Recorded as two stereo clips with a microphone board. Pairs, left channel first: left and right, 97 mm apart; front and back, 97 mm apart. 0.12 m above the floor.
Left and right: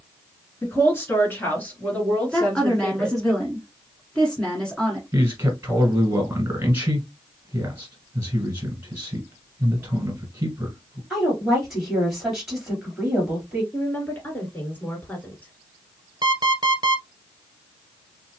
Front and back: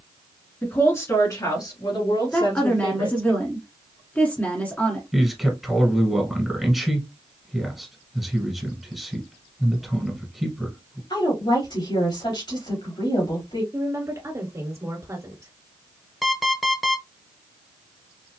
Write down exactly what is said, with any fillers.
The cold storage house where the world That other man was a villain. This man is honest. He's kept tolerably well under, ain't she? He asked, as he resumed his seat, in the tone of a keeper. Who... I don't like to hear of such disagreeable things. He remembered other things more pleasant.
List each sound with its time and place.
0.6 s a woman speaking: 50° left, 1.8 m; by 3.3 s 5° left, 3 m
2.3 s a woman speaking: 30° left, 1.5 m
5.1 s a man speaking: 95° right, 1.2 m
11.1 s a woman speaking: 5° right, 2.5 m
13.7 s a woman speaking: 150° left, 1.6 m
16.2 s an alarm clock: 90° right, 0.8 m